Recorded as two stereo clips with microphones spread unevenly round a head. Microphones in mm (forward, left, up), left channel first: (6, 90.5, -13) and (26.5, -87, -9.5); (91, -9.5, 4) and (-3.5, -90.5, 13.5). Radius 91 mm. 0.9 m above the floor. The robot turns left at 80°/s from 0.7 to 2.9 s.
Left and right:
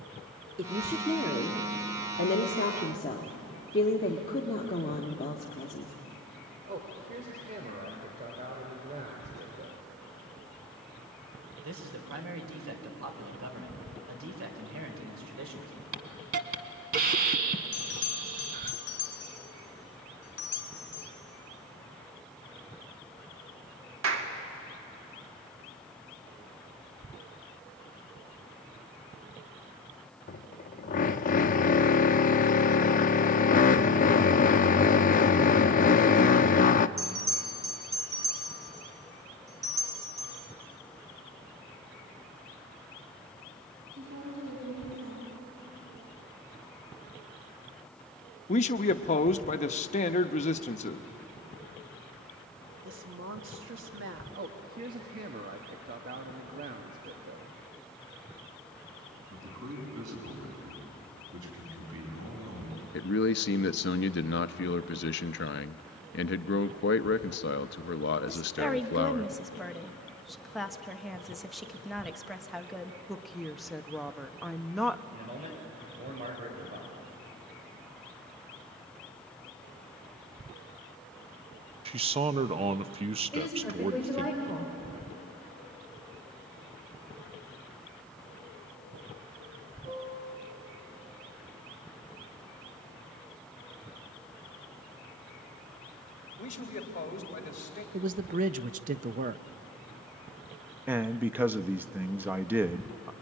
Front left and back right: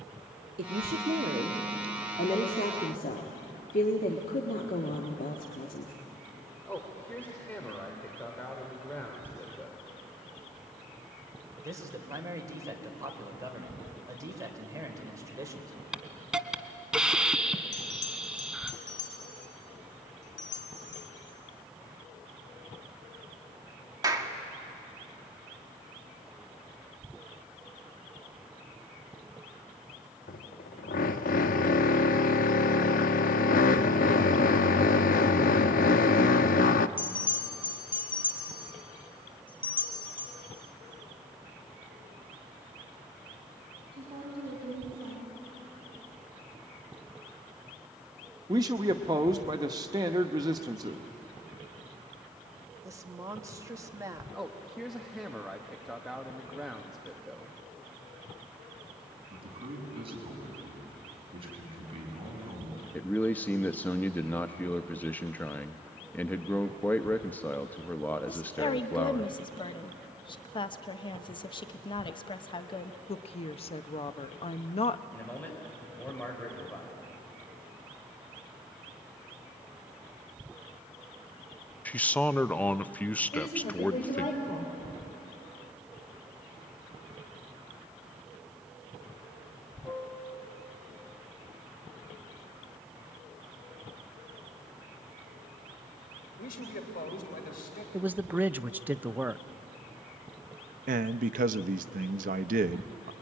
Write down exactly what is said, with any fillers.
If you should marry, and then he stopped himself, feeling that he could not go on without surprises. Oh, here's a camera I picked up out in the grounds the other day. This is the primary defect of popular government, a defect inherent in its traditions. We shall be opposed by the standard resistances. This monstrous map. Oh, here's a hammer I picked up out in the grounds bit ago. The great physical which can convene all. It really seemed that Sonia did not feel her position trying, and had grown quite reconciled to her lot as a starved flower. Very good, Missus Burden. She clasped her hands as if she could not express how good. Look here, said Robert, I'm not... In a moment, more Margaret replied. She sauntered on a few steps toward the figure. We shall be opposed by the stick. It was the bridge which did the work. And because of these things I did,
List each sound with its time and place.
0.6 s a woman speaking: 145° right, 1.7 m; by 5.9 s 40° left, 1.7 m
6.7 s a man speaking: 35° right, 3 m
11.6 s a man speaking: 75° right, 3.5 m
15.9 s a hiss: 60° right, 1.3 m
17.7 s a bell: 75° left, 2.5 m
24.0 s a clap: 80° right, 2 m
30.3 s a drill: 55° left, 0.5 m
37.0 s a bell: 10° right, 5 m
43.9 s a woman speaking: 95° right, 6 m
48.5 s a man speaking: 150° left, 0.7 m
52.8 s a woman speaking: 75° right, 1.6 m
54.3 s a man speaking: 50° right, 1.5 m
59.3 s a man speaking: 95° right, 6.5 m
62.9 s a man speaking: 115° left, 0.7 m
68.3 s a woman speaking: 5° left, 1.0 m
73.1 s a woman speaking: 5° left, 0.9 m
75.1 s a man speaking: 35° right, 4 m
81.8 s a man speaking: 30° right, 0.6 m
83.3 s a woman speaking: 5° left, 3.5 m
89.8 s a piano: 35° right, 2.5 m
96.4 s a man speaking: 50° left, 3.5 m
97.9 s a man speaking: 65° right, 0.6 m
100.9 s a man speaking: 165° right, 0.6 m